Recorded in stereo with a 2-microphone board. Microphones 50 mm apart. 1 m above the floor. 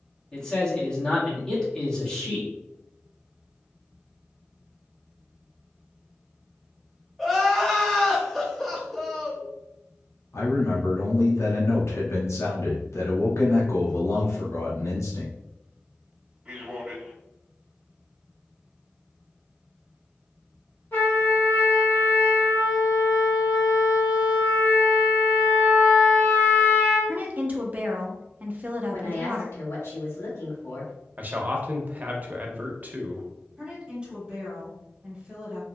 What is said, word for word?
It says it is not an it, it is a she. I remembered only that a note had been sounded that awoke an echo of a long-forgotten instinct. He's wounded. Turn it into a barrel and fill it up with water. When I asked her what she was looking for, I shall often have to advert to. Turn it into a barrel and fill it up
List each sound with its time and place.
0.3 s a man speaking: 15° left (ahead or behind), 1.5 m
7.2 s crying: 5° left (ahead or behind), 0.7 m
10.3 s a man speaking: 75° left (ahead or behind), 0.6 m
16.4 s a man speaking: 20° right (ahead or behind), 1.5 m
20.9 s a trumpet: 50° left (ahead or behind), 1.4 m
27.1 s a woman speaking: 35° right (ahead or behind), 0.5 m
28.9 s a woman speaking: 65° left (ahead or behind), 1.1 m
31.2 s a man speaking: 35° right (ahead or behind), 0.6 m
33.6 s a woman speaking: 30° right (ahead or behind), 1.4 m